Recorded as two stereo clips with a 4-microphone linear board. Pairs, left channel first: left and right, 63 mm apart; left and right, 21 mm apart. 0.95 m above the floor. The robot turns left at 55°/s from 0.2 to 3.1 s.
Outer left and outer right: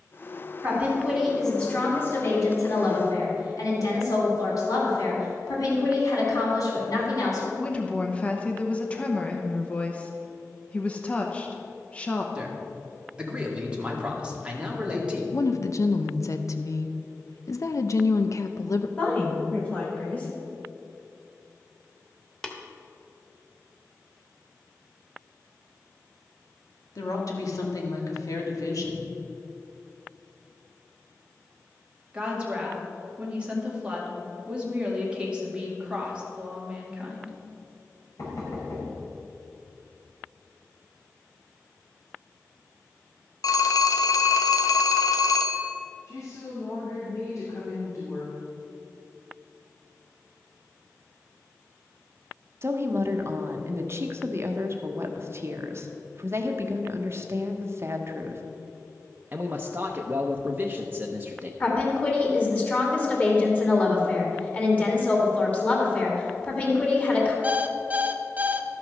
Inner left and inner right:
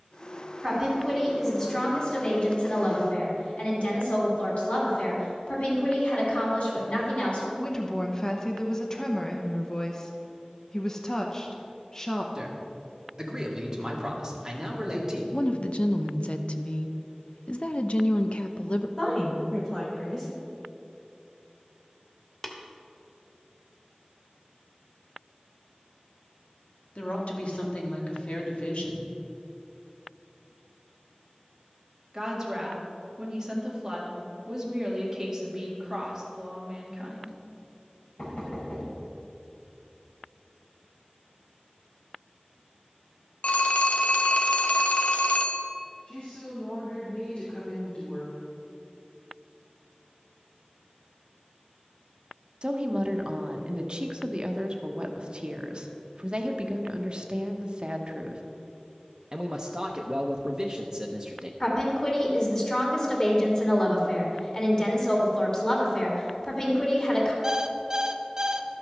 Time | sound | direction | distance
0.6 | a woman speaking | 145° right | 3.5 m
7.6 | a woman speaking | 20° left (ahead or behind) | 0.8 m
12.3 | a man speaking | 20° right (ahead or behind) | 1.9 m
15.3 | a woman speaking | 60° left (ahead or behind) | 0.6 m
19.0 | a woman speaking | 25° left (ahead or behind) | 3.5 m
22.4 | tapping | 10° left (ahead or behind) | 1.2 m
26.9 | a woman speaking | 70° left (ahead or behind) | 1.8 m
32.1 | a woman speaking | 20° right (ahead or behind) | 2 m
38.2 | knocking | 60° left (ahead or behind) | 4 m
43.4 | a phone ringing | 75° left (ahead or behind) | 0.8 m
46.1 | a woman speaking | 60° left (ahead or behind) | 2.5 m
52.6 | a woman speaking | 45° right (ahead or behind) | 1.0 m
59.3 | a man speaking | 30° right (ahead or behind) | 0.7 m
61.6 | a woman speaking | 25° left (ahead or behind) | 2.5 m
67.4 | an alarm clock | 25° right (ahead or behind) | 0.6 m